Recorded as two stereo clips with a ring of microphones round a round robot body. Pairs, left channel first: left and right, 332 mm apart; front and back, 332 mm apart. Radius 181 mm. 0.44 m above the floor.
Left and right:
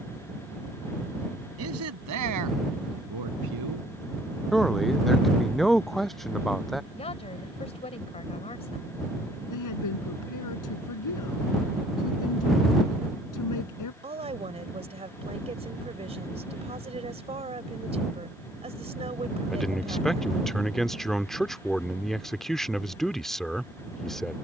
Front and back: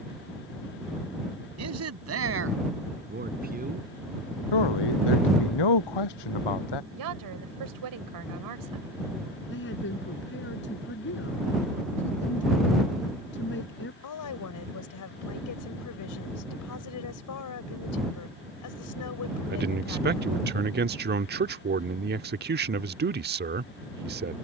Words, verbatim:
Is it there? Lord Pugh. Surely there can be no question about that. Yonder in the first wedding card on our side. They had been prepared to forgive, to make every... All I wanted was to have blankets and provisions deposited as far up in the timber as the snow would permit. I didn't expect you would turn against your own churchwarden in the execution of his duties, sir, he said.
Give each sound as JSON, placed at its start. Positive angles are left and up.
{"t": 1.6, "sound": "a man speaking", "azimuth_deg": -145}
{"t": 4.5, "sound": "a man speaking", "azimuth_deg": 0}
{"t": 6.9, "sound": "a woman speaking", "azimuth_deg": 160}
{"t": 9.5, "sound": "a woman speaking", "azimuth_deg": 60}
{"t": 14.0, "sound": "a woman speaking", "azimuth_deg": -20}
{"t": 19.5, "sound": "a man speaking", "azimuth_deg": 180}